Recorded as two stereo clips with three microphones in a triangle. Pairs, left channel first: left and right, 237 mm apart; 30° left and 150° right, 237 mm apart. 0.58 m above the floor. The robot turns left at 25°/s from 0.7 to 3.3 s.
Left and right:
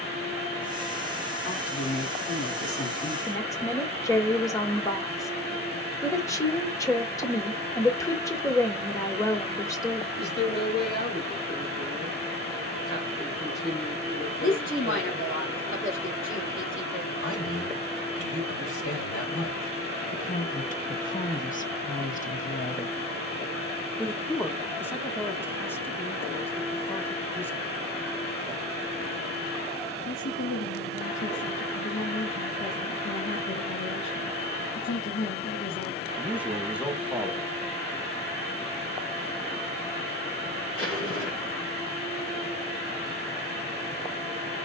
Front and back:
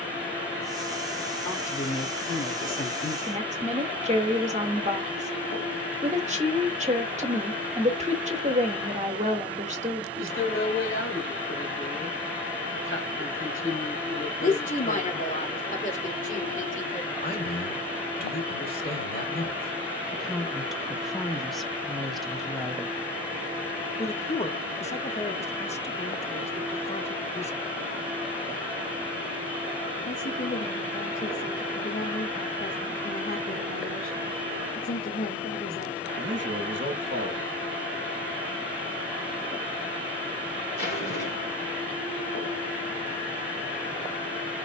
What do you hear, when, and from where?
1.4 s a woman speaking: 115° left, 2 m; by 3.2 s 70° left, 2 m
3.3 s a woman speaking: 165° left, 1.5 m
10.2 s a woman speaking: 50° left, 2.5 m
14.4 s a woman speaking: 75° left, 2 m
17.2 s a man speaking: 75° left, 2.5 m
20.1 s a woman speaking: 120° left, 1.0 m
24.0 s a man speaking: 20° left, 0.8 m
30.0 s a woman speaking: 70° left, 1.5 m
36.2 s a man speaking: 175° right, 1.1 m
40.8 s a zipper: 75° left, 2.5 m